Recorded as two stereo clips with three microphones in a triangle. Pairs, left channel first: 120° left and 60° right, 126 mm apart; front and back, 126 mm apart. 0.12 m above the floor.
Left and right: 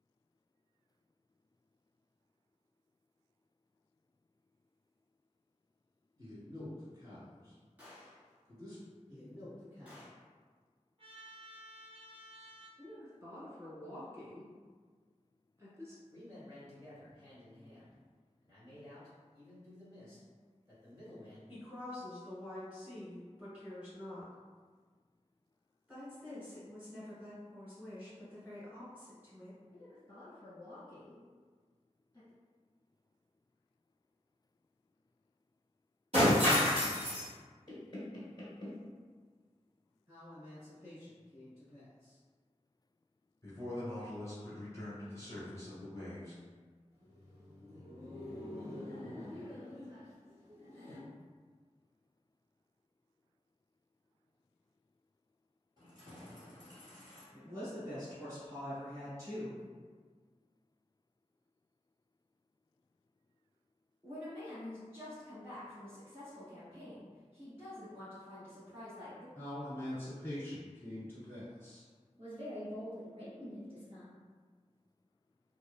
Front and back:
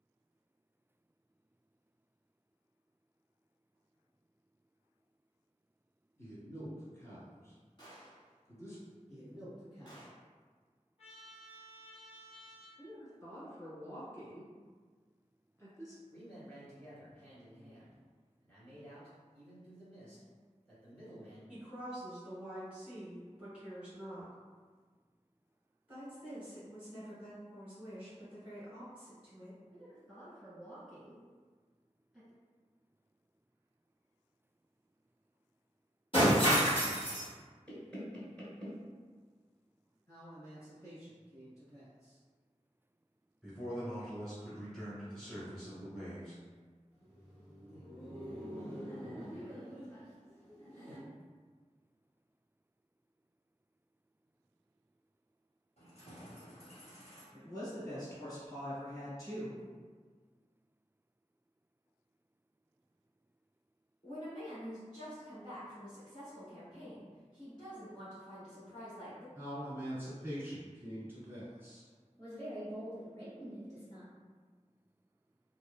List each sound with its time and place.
6.2 s a man speaking: 45° right, 1.2 m
7.8 s a gunshot: 10° left, 1.0 m
9.1 s a man speaking: 20° left, 2.0 m
11.0 s a trumpet: 25° right, 0.8 m
12.8 s a woman speaking: 35° right, 1.3 m
16.1 s a man speaking: 60° right, 1.6 m
21.5 s a woman speaking: 115° right, 1.6 m
25.9 s a woman speaking: 120° right, 1.7 m
29.7 s a woman speaking: 105° left, 1.9 m
36.1 s breaking glass: 35° right, 1.5 m
37.7 s knocking: 80° left, 1.0 m
40.1 s a man speaking: 30° right, 1.6 m
43.4 s a man speaking: 85° left, 1.3 m
46.9 s laughter: 70° right, 1.8 m
55.8 s keys jangling: 10° right, 1.7 m
57.3 s a man speaking: 30° right, 1.6 m
64.0 s a woman speaking: 5° right, 1.4 m
69.3 s a man speaking: 145° left, 1.2 m
72.2 s a woman speaking: 45° right, 1.8 m